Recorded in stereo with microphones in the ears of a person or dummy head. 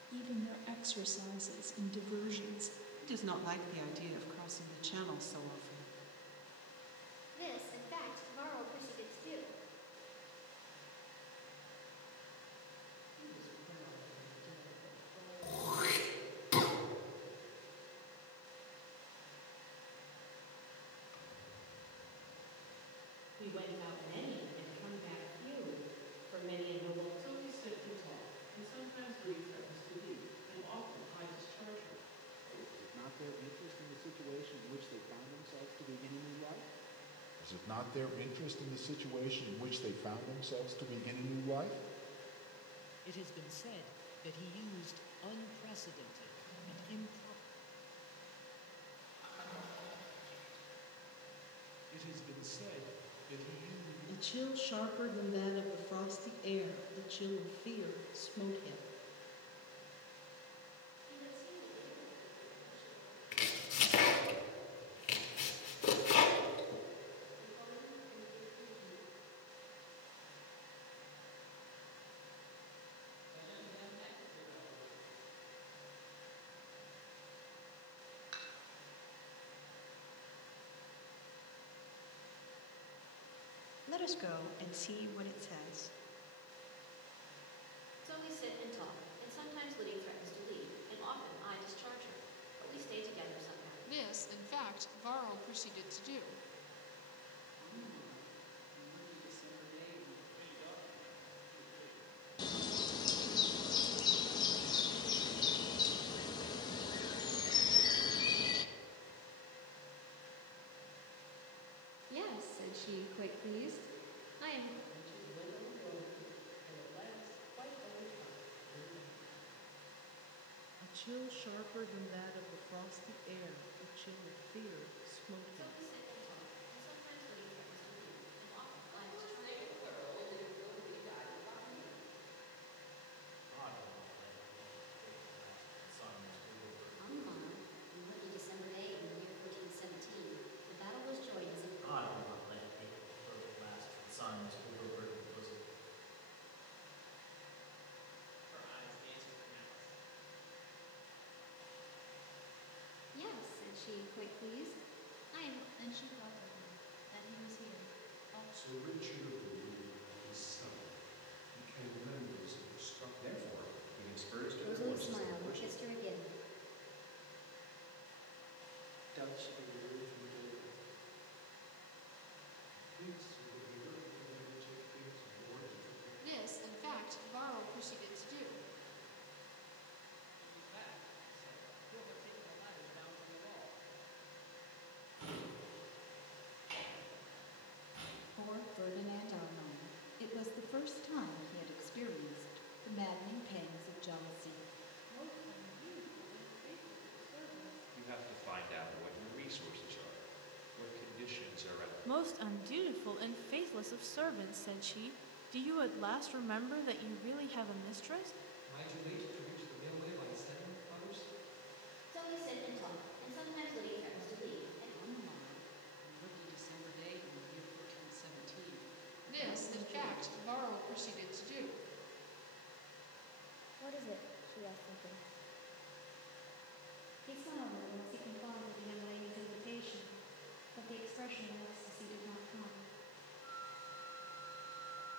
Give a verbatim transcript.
even their exercises and diversions. He does not like the idea of crossing the channel so often. This, in fact, Varro appreciates too. We went out many and come back few, for many a noble. So we sit and talk, and sometimes Bree threatens to leave, and often I discharge her. Is it not their interest in the situation in which they found themselves to begin a new life? Is it not their interest in the situation in which they found themselves to begin a new life? It has been said that he used unprecedented and improper. It has been said that he used... A chill sharper than that of the frosty air, the chill of fear, smote him. Let us go and see what it says. So we sit and talk, and sometimes Lydia threatens to leave, and often I discharge her, but we stay together somehow. This, in fact, Varro proceeded to do. Yes, said she, quite pleased. I am. A chill sharper than that of the frosty air, a chill of fear, smote him. She quite pleased. I am. And she thought of him, that he was here. Oh. So Richard of the Louvre, his son, became members of the struck. Therefore, he expressed her. Rosalind smiled and kissed her again. Doubts should be removed from the Louvre. This, in fact, Varro proceeded to do. Ferdinand Armand. It was the first time he had experienced the maddening pangs of jealousy. You have to find out what your resources are, what conditions are at. Most undutiful and faithless of servants, said she. Do you at last remember that you really have a mistress? Am I too late to reach the railway by seven, fathers? So we sit and talk, and sometimes Lydia threatens to leave, and on the line. Lucky December day in the year fourteen seventeen. This, in fact, Varro proceeded to do. What is it? She asked something. He smiled once he complied with the young lady's invitation, but the expression of ecstasy did not come.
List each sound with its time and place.
0.1 s a woman speaking: 25° right (ahead or behind), 1.3 m
3.0 s a woman speaking: 80° right, 1.4 m
7.3 s a woman speaking: 10° left (ahead or behind), 2.5 m
13.2 s a woman speaking: 35° right (ahead or behind), 4 m
15.4 s throat clearing: 55° left (ahead or behind), 1.8 m
21.1 s a squeak: 55° left (ahead or behind), 1.1 m
23.4 s a woman speaking: 65° right (ahead or behind), 2 m
27.2 s a woman speaking: 70° right (ahead or behind), 4.5 m
32.7 s a man speaking: 40° right (ahead or behind), 0.8 m
37.4 s a man speaking: 20° right (ahead or behind), 0.9 m
43.0 s a man speaking: 35° left (ahead or behind), 0.7 m
46.4 s a toilet flushing: 5° left (ahead or behind), 2.5 m
51.9 s a man speaking: 45° right (ahead or behind), 1.9 m
54.1 s a woman speaking: 30° left (ahead or behind), 1.4 m
61.1 s a woman speaking: 55° right (ahead or behind), 5.5 m
63.3 s chopping: 40° left (ahead or behind), 0.9 m
67.4 s a woman speaking: 65° right (ahead or behind), 4.5 m
73.3 s a man speaking: 60° right (ahead or behind), 5.5 m
78.3 s dishes clattering: 80° right, 3 m
83.9 s a woman speaking: 65° left (ahead or behind), 0.8 m
88.0 s a woman speaking: 80° right, 3 m
93.9 s a woman speaking: 80° left, 0.8 m
97.6 s a woman speaking: 75° right (ahead or behind), 3 m
100.3 s a man speaking: 65° right (ahead or behind), 2 m
102.4 s a bird: 25° left (ahead or behind), 0.6 m
112.1 s a woman speaking: 60° right (ahead or behind), 0.9 m
114.9 s a woman speaking: centre (ahead or behind), 5 m
120.8 s a woman speaking: 40° right (ahead or behind), 0.6 m
125.5 s a woman speaking: 85° right, 4 m
128.9 s a woman speaking: 15° right (ahead or behind), 5.5 m
133.5 s a man speaking: 80° right, 3.5 m
137.0 s a woman speaking: 80° right, 3 m
141.8 s a man speaking: 75° right (ahead or behind), 4 m
148.5 s a man speaking: 65° right (ahead or behind), 3 m
153.1 s a woman speaking: 30° left (ahead or behind), 1.8 m
155.8 s a woman speaking: 20° left (ahead or behind), 2 m
158.5 s a man speaking: 80° right, 4 m
163.2 s a man speaking: 65° right (ahead or behind), 2.5 m
164.6 s a woman speaking: 10° right (ahead or behind), 1.7 m
169.2 s a man speaking: 75° right (ahead or behind), 1.9 m
172.7 s a man speaking: 85° right, 3.5 m
176.2 s a woman speaking: 80° right, 1.9 m
180.4 s a man speaking: 65° right (ahead or behind), 2.5 m
185.2 s a drawer: 70° right (ahead or behind), 3.5 m
188.4 s a woman speaking: 75° left (ahead or behind), 0.8 m
195.1 s a woman speaking: 20° right (ahead or behind), 3 m
197.9 s a man speaking: 50° right (ahead or behind), 2.5 m
202.1 s a woman speaking: 85° right, 0.7 m
208.7 s a man speaking: 85° right, 5.5 m
212.1 s a woman speaking: 15° right (ahead or behind), 4 m
214.9 s a woman speaking: 50° right (ahead or behind), 2.0 m
219.3 s a woman speaking: 40° right (ahead or behind), 2 m
223.8 s a woman speaking: 15° left (ahead or behind), 1.1 m
227.3 s a woman speaking: 10° left (ahead or behind), 1.7 m
233.4 s a flute: 10° left (ahead or behind), 0.8 m